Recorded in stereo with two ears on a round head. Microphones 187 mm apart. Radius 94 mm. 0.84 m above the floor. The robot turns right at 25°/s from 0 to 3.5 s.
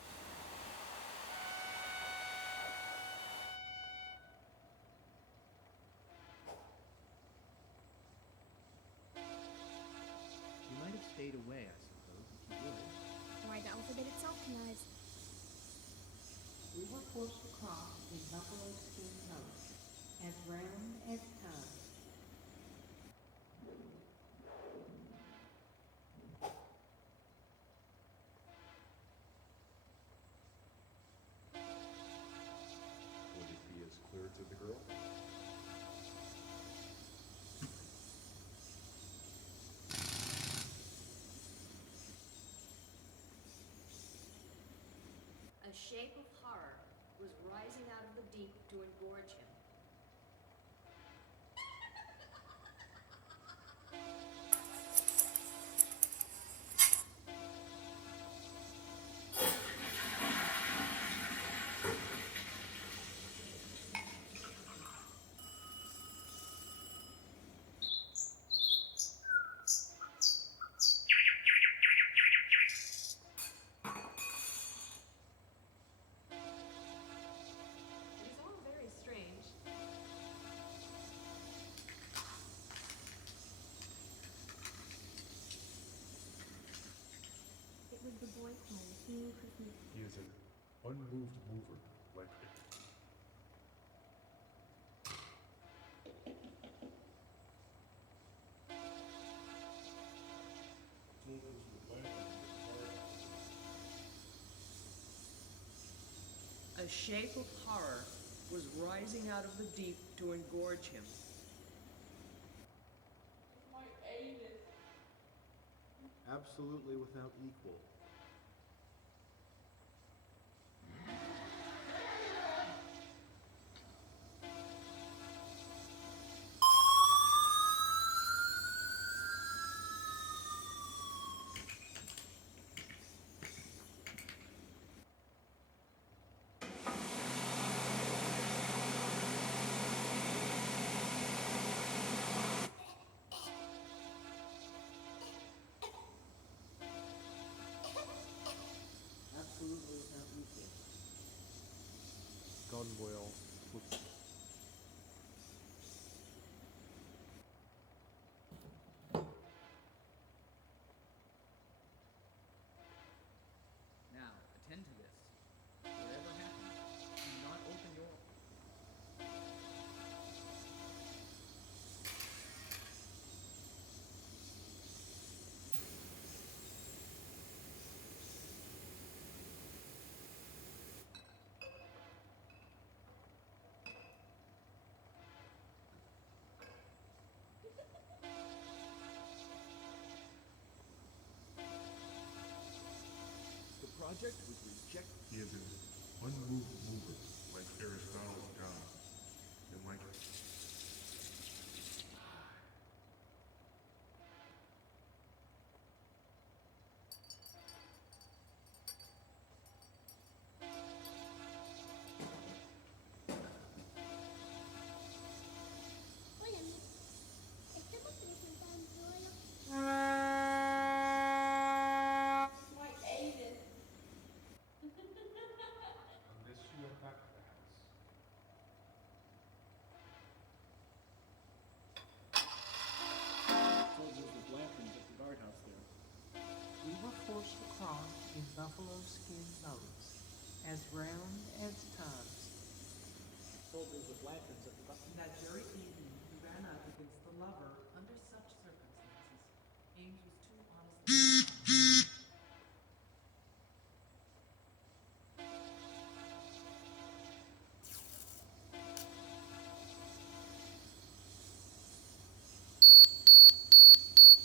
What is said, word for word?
You might have stayed away, I suppose, if you would. Why, the alphabet itself connived. We were forced to cross in buffalo skin coats, as round as tubs. Would it be as clear to the girl? A shape of horror was rising out of the deep to engorge him. It was the boy Paul, he knew Christmas. He is an unmoved mover, like it. A shape of horror was rising out of the deep to engorge him. My anus. Absolutely without equal. Absolutely without equal. Gunwale. Now, attend to this. Whatever happens, do not open your... The project was rejected. He is an unmoved mover, like Aristotle's God, and like... Hola, mi. Estamos presentando unless you are back to the house. Soldiers with lanterns at the guardhouse there. We were forced to cross in buffalo skin boats, as round as tubs. Soldiers with lanterns at the guardhouse. That very evening, he ran up against the lover under such circumstances. Ames was too honestly...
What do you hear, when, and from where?
1.3 s a trumpet: 25° right, 1.3 m; by 4.3 s 30° left, 1.3 m
6.5 s a whoosh: 60° left (ahead or behind), 4 m
10.7 s a man speaking: 40° left (ahead or behind), 0.7 m
13.4 s a woman speaking: 45° right (ahead or behind), 0.6 m
16.7 s a woman speaking: 25° right (ahead or behind), 2 m
23.5 s a whoosh: 60° left (ahead or behind), 5.5 m
26.4 s a whoosh: 35° left (ahead or behind), 1.7 m
33.3 s a man speaking: 15° left (ahead or behind), 3 m
37.6 s a thud: 75° left (ahead or behind), 4.5 m
39.9 s a drill: centre (ahead or behind), 2.5 m
45.6 s a woman speaking: 70° right (ahead or behind), 3.5 m
51.6 s laughter: 25° left (ahead or behind), 6 m
54.5 s scissors: 40° right (ahead or behind), 0.7 m
59.3 s a toilet flushing: 10° left (ahead or behind), 3 m
63.9 s a clink: 5° right (ahead or behind), 3 m
65.4 s a phone ringing: 60° right (ahead or behind), 9.5 m
67.8 s a bird: 35° left (ahead or behind), 0.9 m
73.4 s a clunk: 10° left (ahead or behind), 2.5 m
78.2 s a woman speaking: 75° left (ahead or behind), 3 m
81.8 s crushing: 35° left (ahead or behind), 5.5 m
87.9 s a woman speaking: 60° right (ahead or behind), 1.4 m
89.9 s a man speaking: 25° left (ahead or behind), 4 m
92.6 s tape being pulled: 70° right (ahead or behind), 9 m
96.0 s knocking: 35° right (ahead or behind), 5 m
101.2 s a man speaking: 65° right (ahead or behind), 6 m
106.8 s a woman speaking: 55° right (ahead or behind), 1.5 m
113.5 s laughter: 30° right (ahead or behind), 5.5 m
116.2 s a man speaking: 70° left (ahead or behind), 1.9 m
120.8 s a zipper: 50° left (ahead or behind), 5 m
126.6 s a siren: 70° right (ahead or behind), 2.5 m; by 131.4 s 60° right (ahead or behind), 5 m
131.5 s a pop: 45° left (ahead or behind), 3 m
136.6 s a hair dryer: 5° left (ahead or behind), 0.9 m
142.8 s a cough: 65° left (ahead or behind), 4.5 m
149.3 s a man speaking: 55° left (ahead or behind), 2.5 m
152.6 s a man speaking: 15° left (ahead or behind), 0.5 m
153.9 s tapping: 35° left (ahead or behind), 1.8 m
158.5 s a doorbell: 25° right (ahead or behind), 0.8 m
164.1 s a man speaking: 45° left (ahead or behind), 1.0 m
167.2 s a finger snap: 85° right, 9.5 m
172.0 s a camera shutter: 20° right (ahead or behind), 8.5 m
175.7 s a hiss: 45° right (ahead or behind), 2.5 m
181.1 s a clink: 55° right (ahead or behind), 5.5 m
187.6 s a giggle: 30° right (ahead or behind), 2 m
193.8 s a man speaking: 40° left (ahead or behind), 0.8 m
195.3 s a man speaking: 85° left, 5.5 m
200.1 s a running tap: 65° left (ahead or behind), 7.5 m
202.1 s whispering: 85° right, 4 m
207.1 s a clink: 25° left (ahead or behind), 4.5 m
212.2 s a thud: 55° left (ahead or behind), 4 m
216.4 s a child speaking: 70° left (ahead or behind), 1.9 m
219.7 s a flute: centre (ahead or behind), 1.0 m
222.6 s laughter: 35° left (ahead or behind), 7 m
226.3 s a man speaking: 20° right (ahead or behind), 6.5 m
232.0 s ticking: 55° right (ahead or behind), 1.8 m
233.9 s a man speaking: 55° right (ahead or behind), 1.9 m
236.8 s a woman speaking: 15° left (ahead or behind), 1.6 m
243.7 s a man speaking: 15° right (ahead or behind), 3 m
245.0 s a woman speaking: 85° left, 4.5 m
247.9 s a woman speaking: 60° right (ahead or behind), 5.5 m
251.1 s a phone buzzing: 55° left (ahead or behind), 0.8 m
257.8 s tape being pulled: 80° left, 2 m
262.8 s an alarm: 55° right (ahead or behind), 0.5 m